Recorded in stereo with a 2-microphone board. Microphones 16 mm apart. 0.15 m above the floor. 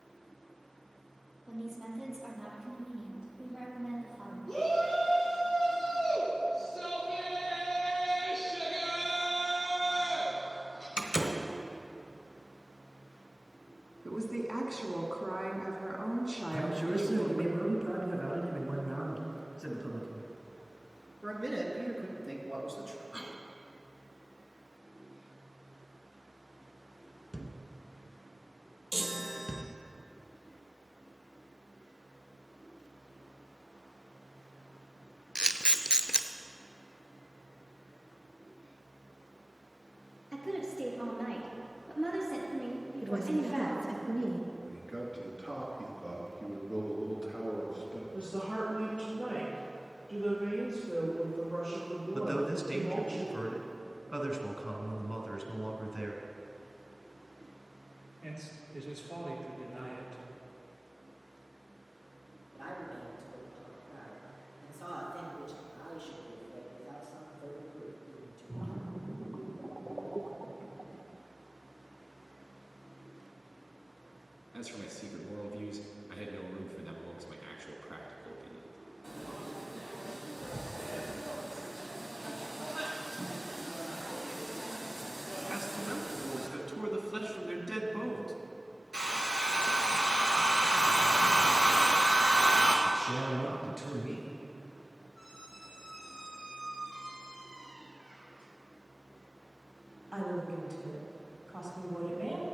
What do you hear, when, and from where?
1.5 s a woman speaking: 15° right (ahead or behind), 3.5 m; by 4.4 s 10° left (ahead or behind), 4.5 m
4.5 s a shout: 30° left (ahead or behind), 2 m
11.0 s a door slam: 35° right (ahead or behind), 1.1 m
14.1 s a woman speaking: 15° right (ahead or behind), 1.0 m
16.5 s a man speaking: 25° right (ahead or behind), 1.6 m
21.2 s a man speaking: 15° left (ahead or behind), 2.5 m
23.1 s a cough: 25° right (ahead or behind), 1.9 m
27.3 s a thud: 15° left (ahead or behind), 0.8 m
28.9 s a chime: centre (ahead or behind), 0.9 m
35.4 s a camera shutter: 60° right (ahead or behind), 0.6 m
40.3 s a woman speaking: 60° left (ahead or behind), 3 m
43.0 s a woman speaking: 65° left (ahead or behind), 2.5 m
44.6 s a man speaking: 50° left (ahead or behind), 2.5 m
48.1 s a woman speaking: 60° left (ahead or behind), 3 m
52.1 s a man speaking: 30° right (ahead or behind), 1.3 m
58.2 s a man speaking: 40° left (ahead or behind), 2.5 m
62.5 s a man speaking: 5° left (ahead or behind), 3.5 m
68.5 s a splash: 80° left, 1.0 m
74.5 s a man speaking: 10° left (ahead or behind), 1.0 m
79.0 s frying: 20° left (ahead or behind), 3 m
85.5 s a man speaking: 5° left (ahead or behind), 1.5 m
88.9 s a hair dryer: 55° left (ahead or behind), 1.8 m
92.8 s a man speaking: 10° left (ahead or behind), 2.5 m
95.2 s a squeak: 70° left (ahead or behind), 3.5 m
100.1 s a woman speaking: 25° left (ahead or behind), 4 m